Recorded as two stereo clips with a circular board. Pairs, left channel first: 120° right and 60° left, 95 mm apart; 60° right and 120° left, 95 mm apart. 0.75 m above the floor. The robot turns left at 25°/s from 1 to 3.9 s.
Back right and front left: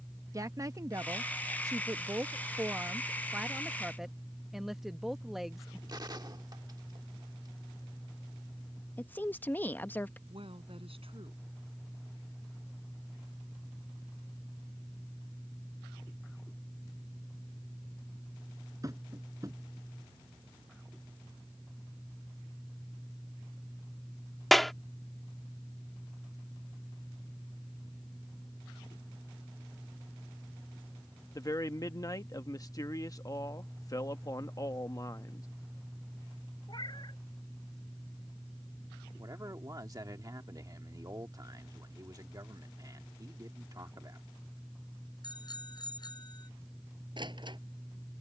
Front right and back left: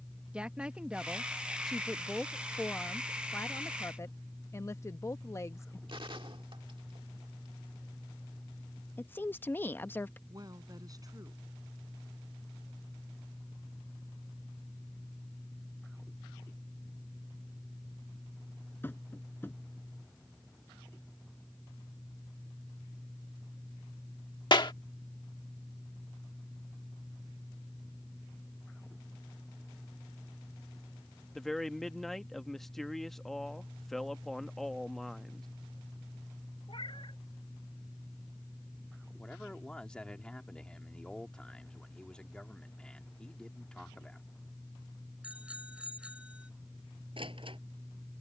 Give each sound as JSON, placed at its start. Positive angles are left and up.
{"t": 0.3, "sound": "a woman speaking", "azimuth_deg": 50}
{"t": 5.9, "sound": "a gunshot", "azimuth_deg": 100}
{"t": 9.0, "sound": "a woman speaking", "azimuth_deg": -85}
{"t": 10.3, "sound": "a woman speaking", "azimuth_deg": 70}
{"t": 18.8, "sound": "tapping", "azimuth_deg": 5}
{"t": 24.5, "sound": "a clap", "azimuth_deg": -30}
{"t": 31.4, "sound": "a man speaking", "azimuth_deg": -145}
{"t": 36.7, "sound": "a cat meowing", "azimuth_deg": -85}
{"t": 39.2, "sound": "a man speaking", "azimuth_deg": 20}
{"t": 45.2, "sound": "a bicycle bell", "azimuth_deg": -165}
{"t": 47.2, "sound": "a door slam", "azimuth_deg": 95}